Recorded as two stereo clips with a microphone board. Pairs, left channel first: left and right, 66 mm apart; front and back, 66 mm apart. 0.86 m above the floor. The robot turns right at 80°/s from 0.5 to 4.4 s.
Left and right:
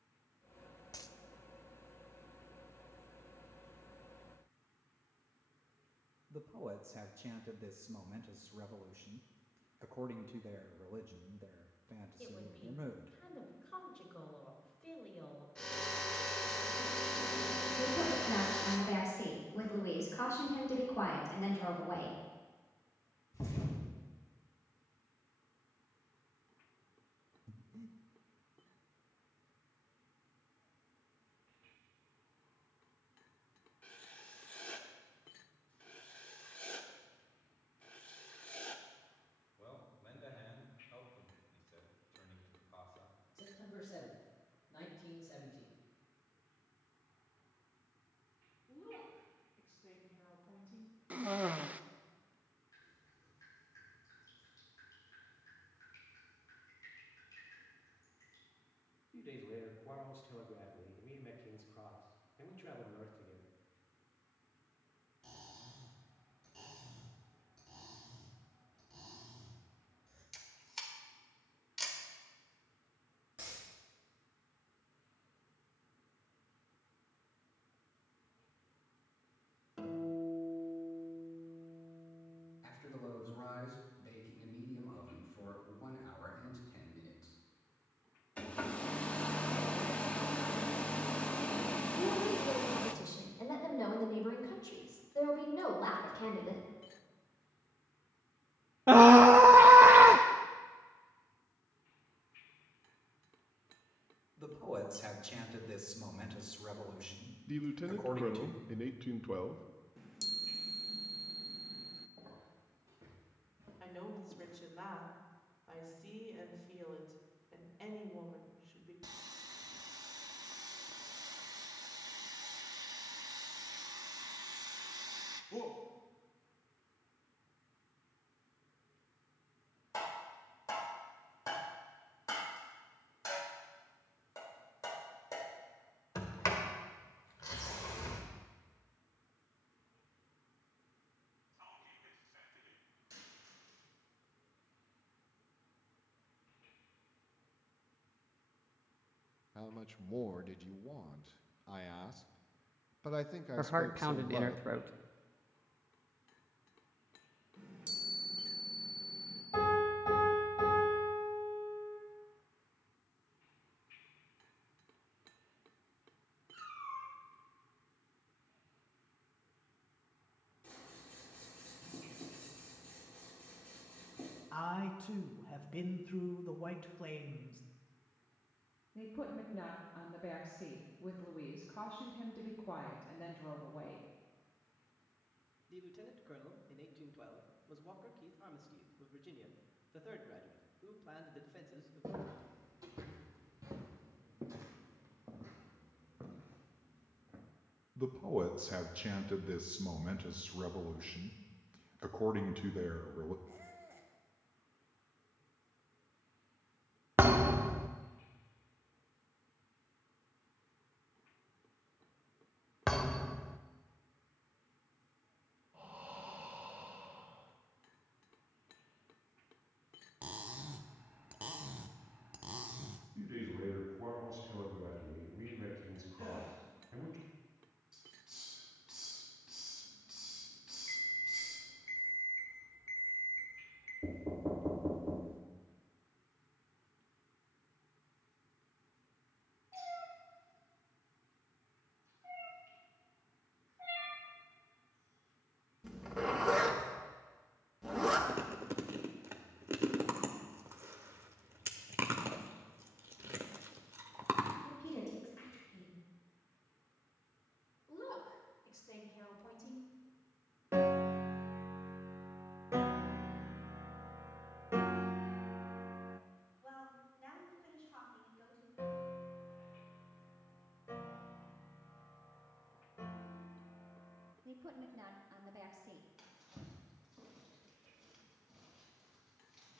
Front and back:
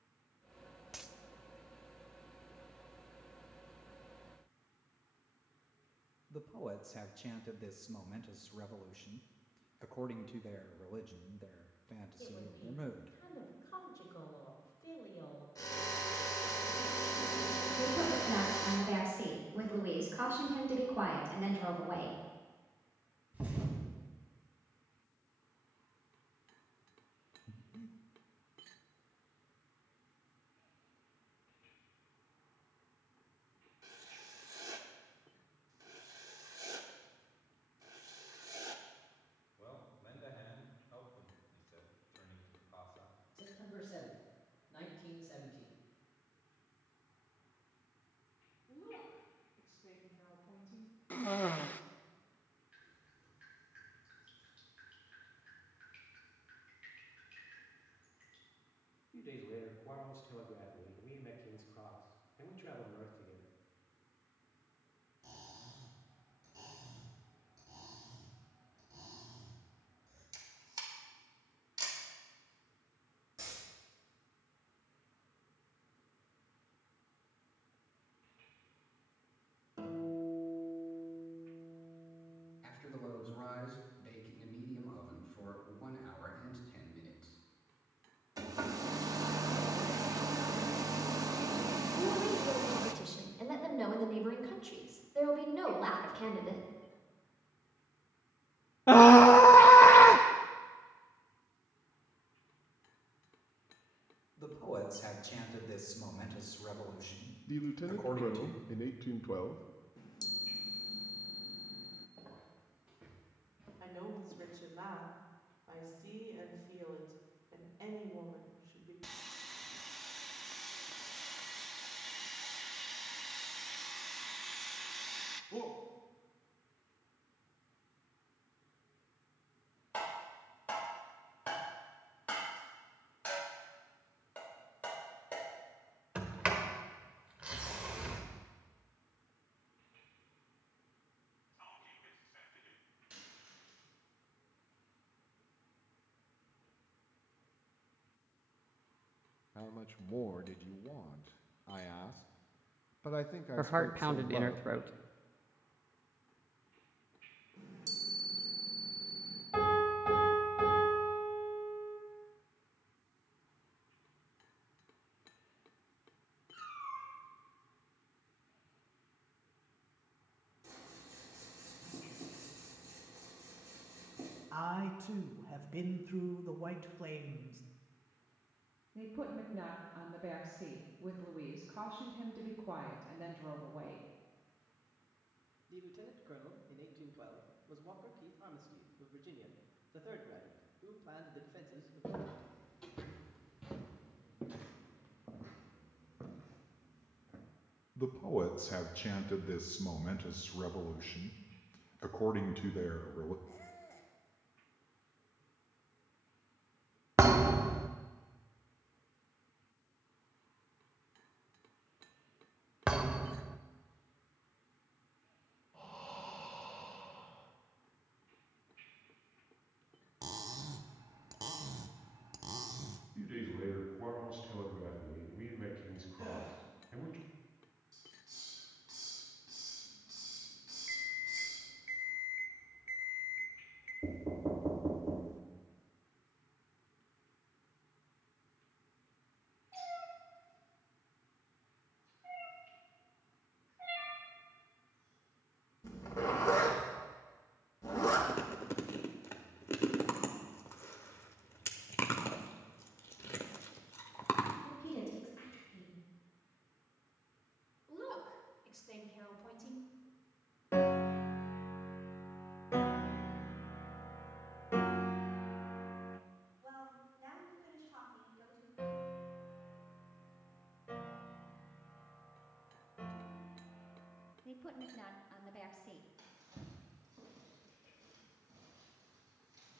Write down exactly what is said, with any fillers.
The poets have chanted this momentous revolution according to their religion, their It fantasy, would or their be mood. kind of conjugal or filial. They put the prince on the back seat, with Louise cautioning him to be quiet, and then drove away. Well, lend a hand, help them, he said, turning to Picasa. September seventh, nineteen seventeen. Look! exclaimed Harold, pointing. A few days later, Quarles telegraphed me to meet him at King's Cross, and we traveled north together. After the loaves rise, bake in a medium oven for one hour and ten minutes. We will regulate competition and let them know in the neighboring countries. There will be no lack of candidates. The poets have chanted this momentous revolution. The lieutenant according colonel to... in eighteen twelve. I know he's rich in that. I see and feel it, and any woman should be... Whoa! How much more did you want? I asked. But I think I Her heart pounded so in her throat. I, too, have been through the white flames. They put Macnuff on the back seat, with Louise cautioned him to be quiet, and then drove away. The lieutenant colonel, in eighteen twelve, was Walker Keith Armistead, of Virginia, the third graduate, who planned the defenses of... The poets have chanted this momentous revolution according to their religion. A few days later, Quarles telegraphed me to meet him at King's Cross, and we... Oh, Peter takes ice cream. Look! exclaimed Carol, pointing. Well, now we've finished talking, go to... They put Macnuff on the back seat.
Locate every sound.
0.9 s a dropped coin: 90° left, 0.5 m; by 1.2 s 110° left, 0.5 m
6.3 s a man speaking: 85° right, 0.6 m
12.2 s a woman speaking: 20° left, 4 m
15.6 s a drill: 15° left, 4 m
17.8 s a woman speaking: 125° left, 4 m
23.3 s a thud: 115° left, 2.5 m
27.5 s breathing: 60° right, 0.8 m
33.8 s writing: 155° left, 0.9 m
39.6 s a man speaking: 45° left, 4 m
43.4 s a man speaking: 75° left, 6 m
48.7 s a woman speaking: 35° left, 2.5 m
51.1 s a cough: 40° right, 0.5 m
52.7 s dripping: 110° left, 6.5 m
59.1 s a man speaking: 40° left, 3 m
65.2 s cutlery clinking: 170° left, 6.5 m
70.3 s a camera shutter: 175° left, 1.9 m
73.4 s a dropped coin: 150° right, 6 m
79.8 s a guitar: 175° right, 3 m
82.6 s a man speaking: 75° left, 4 m
88.4 s a hair dryer: 155° left, 0.6 m
91.9 s a woman speaking: 95° left, 2.5 m
98.9 s a scream: 45° right, 0.5 m
104.4 s a man speaking: 15° right, 2 m
107.5 s a man speaking: 10° right, 0.7 m
110.0 s a chime: 5° right, 0.6 m
112.2 s footsteps: 120° right, 5 m
113.8 s a woman speaking: straight behind, 2.5 m
119.0 s sawing: 90° right, 0.6 m
125.5 s a shout: 60° left, 1.5 m
129.9 s tapping: 65° left, 4.5 m
136.2 s a sliding door: 110° left, 1.6 m
141.5 s whispering: 60° right, 1.7 m
143.1 s a dropped coin: 115° right, 5.5 m
149.6 s a man speaking: 5° left, 0.5 m
153.6 s a man speaking: 130° right, 0.5 m
157.6 s a chime: 160° right, 1.9 m
159.5 s a piano: 105° left, 3 m
166.5 s a cat meowing: 95° left, 6 m
170.6 s scissors: 155° left, 2.5 m
174.5 s a man speaking: 150° left, 1.1 m
178.9 s a woman speaking: 140° left, 1.5 m
185.7 s a man speaking: straight behind, 1.5 m
192.0 s footsteps: 65° right, 2 m; by 197.4 s 155° right, 3 m
198.0 s a man speaking: 40° right, 0.7 m
203.4 s a squeak: 45° right, 1.4 m
207.2 s a thud: 140° right, 0.6 m
212.9 s a thud: 150° left, 0.6 m
215.7 s breathing: 65° right, 1.0 m
220.2 s cutlery clinking: 155° right, 0.6 m
223.2 s a man speaking: 115° right, 6.5 m
226.2 s a gasp: 140° left, 6.5 m
227.9 s a hiss: 170° right, 3 m
230.9 s an alarm clock: 125° left, 1.3 m
234.0 s knocking: 145° right, 0.9 m
239.7 s a cat meowing: 135° right, 3.5 m
245.8 s a zipper: 5° right, 1.8 m
248.3 s chewing: 45° right, 0.9 m
254.6 s a woman speaking: 45° left, 6.5 m
257.9 s a woman speaking: 85° left, 4 m
260.7 s a piano: 50° right, 0.6 m
266.6 s a woman speaking: 160° left, 5.5 m
268.8 s a piano: 60° left, 0.8 m
274.4 s a woman speaking: 75° right, 1.2 m
276.2 s a drawer: 170° right, 4.5 m